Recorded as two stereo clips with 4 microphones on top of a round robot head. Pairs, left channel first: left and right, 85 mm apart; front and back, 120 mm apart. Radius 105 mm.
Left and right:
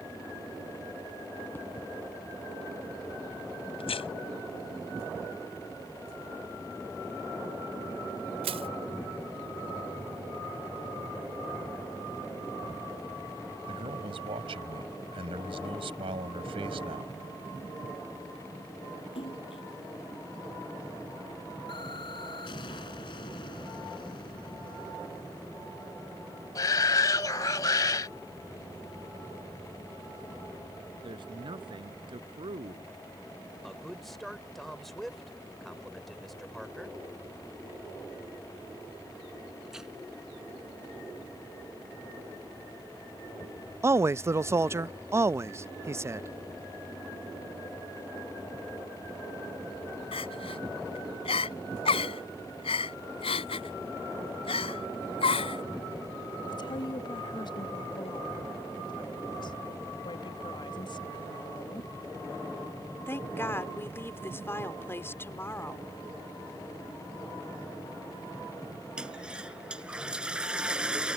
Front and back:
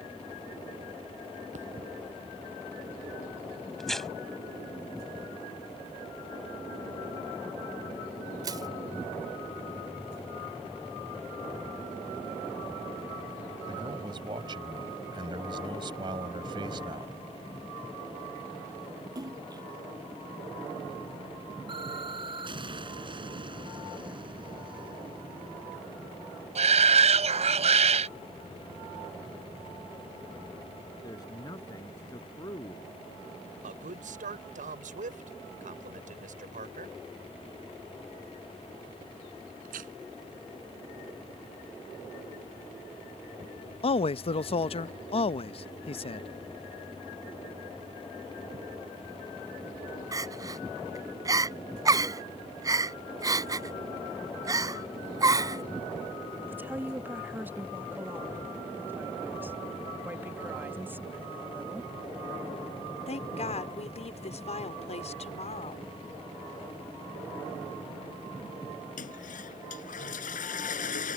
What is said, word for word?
Watching me, and there was no smile on her face now. There's nothing to prove. A good start, Tom Swift, complimented Mister Parker. Always, little soldier, always, he said. Tell you about hers and walk along, wiping her eyes and sniffing. Thank God we leave this vile place tomorrow.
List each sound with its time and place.
1.6 s a splash: 160° left
3.8 s tearing paper: 85° left
8.4 s crushing: 115° right
13.7 s a man speaking: 120° right
19.1 s a splash: 120° left
21.7 s an explosion: 130° left
26.6 s a shout: 150° left
31.0 s a man speaking: 65° right
33.6 s a man speaking: straight behind
39.6 s tearing paper: 175° right
43.8 s a man speaking: 30° right
50.1 s crying: 120° left
56.5 s a woman speaking: 110° left
63.1 s a woman speaking: 30° left
69.0 s a toilet flushing: 10° right